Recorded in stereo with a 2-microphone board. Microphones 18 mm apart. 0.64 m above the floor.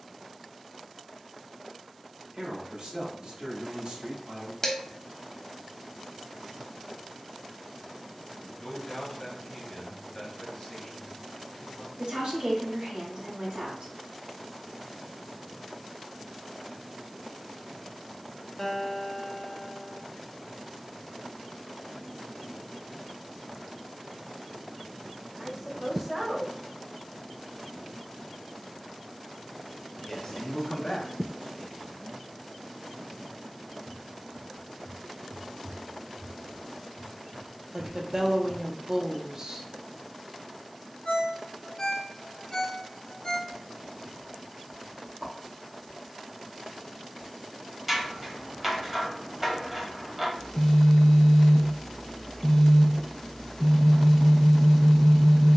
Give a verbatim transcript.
Carol herself disturbed her own street by no doubt that came in, that vexation. Natasha gave him her hand and went out. I suppose so. Yes, and we'll come back. Like the bellowing of bulls.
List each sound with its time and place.
2.3 s a man speaking: 55° right (ahead or behind), 1.2 m
4.6 s dishes clattering: 35° left (ahead or behind), 0.9 m
8.6 s a man speaking: 50° left (ahead or behind), 1.4 m
12.0 s a woman speaking: 70° right (ahead or behind), 1.8 m
18.6 s a guitar: 25° left (ahead or behind), 0.6 m
25.4 s a woman speaking: 5° right (ahead or behind), 0.8 m
30.0 s a man speaking: 30° left (ahead or behind), 0.7 m
33.9 s a cupboard door: 50° right (ahead or behind), 1.2 m
37.7 s a woman speaking: 30° right (ahead or behind), 0.6 m
41.0 s a ringtone: 55° left (ahead or behind), 1.4 m
43.5 s writing: 55° right (ahead or behind), 1.4 m
47.9 s scissors: 10° right (ahead or behind), 0.8 m
50.4 s a phone buzzing: 35° left (ahead or behind), 0.8 m